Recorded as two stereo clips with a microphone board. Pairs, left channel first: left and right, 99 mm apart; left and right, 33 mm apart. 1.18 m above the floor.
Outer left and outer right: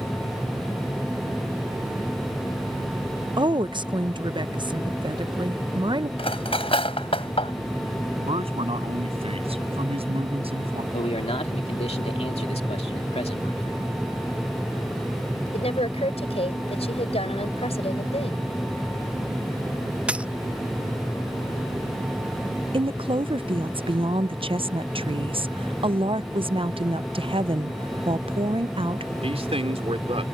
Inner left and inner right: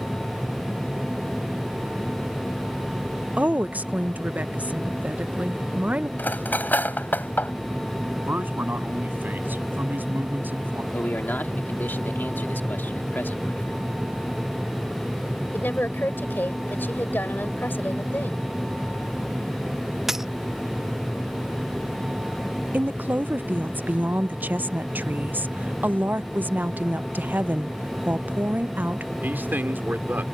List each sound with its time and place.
3.4 s a woman speaking: 50° right (ahead or behind)
6.2 s cutlery clinking: 70° left (ahead or behind)
8.3 s a man speaking: 75° right (ahead or behind)
10.9 s a man speaking: 90° left
15.5 s a woman speaking: 85° left
20.1 s a dropped coin: 10° right (ahead or behind)
22.7 s a woman speaking: 65° right (ahead or behind)
29.2 s a man speaking: 80° right